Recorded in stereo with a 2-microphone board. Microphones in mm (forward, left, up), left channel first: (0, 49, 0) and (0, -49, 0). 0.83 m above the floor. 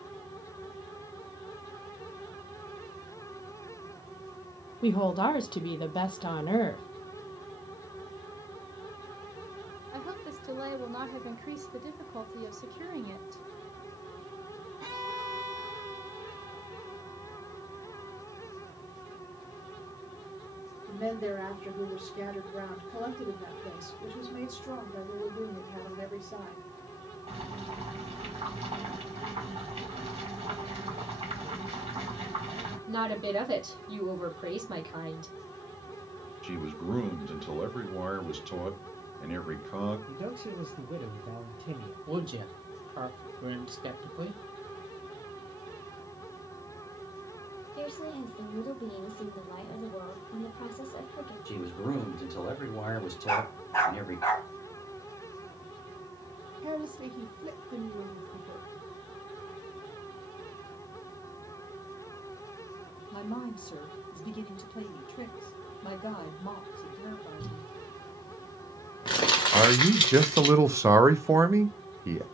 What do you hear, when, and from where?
4.8 s a woman speaking: 50° left (ahead or behind), 0.5 m
9.9 s a woman speaking: 35° right (ahead or behind), 0.6 m
14.8 s a violin: 40° right (ahead or behind), 1.7 m
20.9 s a woman speaking: 20° right (ahead or behind), 1.8 m
27.3 s boiling: 85° right, 1.4 m
32.9 s a woman speaking: 45° right (ahead or behind), 1.2 m
36.4 s a man speaking: centre (ahead or behind), 1.0 m
40.1 s a man speaking: 60° right (ahead or behind), 0.6 m
42.1 s a man speaking: 50° right (ahead or behind), 1.0 m
47.8 s a woman speaking: 60° left (ahead or behind), 1.0 m
51.5 s a man speaking: 35° left (ahead or behind), 1.2 m
53.3 s a dog barking: 30° left (ahead or behind), 1.7 m
56.6 s a woman speaking: 55° right (ahead or behind), 0.6 m
63.1 s a woman speaking: 55° left (ahead or behind), 0.8 m
67.4 s crumpling: 50° left (ahead or behind), 0.9 m
69.5 s a man speaking: 30° right (ahead or behind), 0.6 m